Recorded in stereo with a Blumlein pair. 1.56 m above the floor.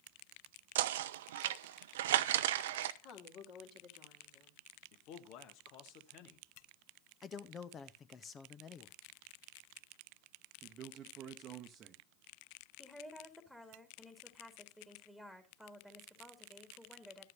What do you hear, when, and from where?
0.8 s knocking: 55° right, 0.6 m
3.0 s a woman speaking: 40° left, 3 m
4.9 s a man speaking: 40° left, 1.6 m
7.2 s a man speaking: 25° left, 0.8 m
10.6 s a man speaking: 25° right, 1.0 m
12.8 s a woman speaking: 5° left, 2.5 m